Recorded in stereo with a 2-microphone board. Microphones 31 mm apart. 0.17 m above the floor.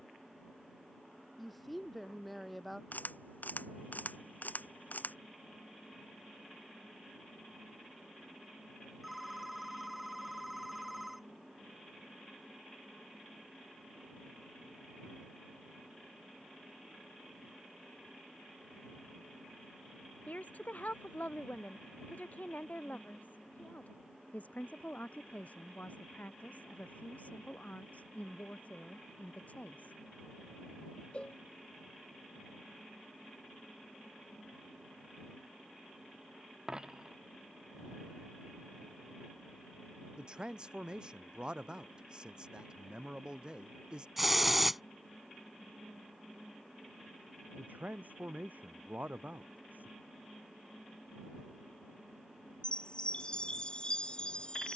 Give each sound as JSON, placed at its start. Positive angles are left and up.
{"t": 1.4, "sound": "a woman speaking", "side_deg": 0}
{"t": 2.9, "sound": "a camera shutter", "side_deg": 65}
{"t": 9.0, "sound": "a phone ringing", "side_deg": -5}
{"t": 20.3, "sound": "a woman speaking", "side_deg": 55}
{"t": 24.3, "sound": "a woman speaking", "side_deg": 55}
{"t": 31.1, "sound": "a cowbell", "side_deg": 40}
{"t": 36.7, "sound": "a dropped coin", "side_deg": -25}
{"t": 40.2, "sound": "a man speaking", "side_deg": -30}
{"t": 44.2, "sound": "a hiss", "side_deg": -5}
{"t": 47.6, "sound": "a man speaking", "side_deg": -65}
{"t": 52.6, "sound": "a chime", "side_deg": 30}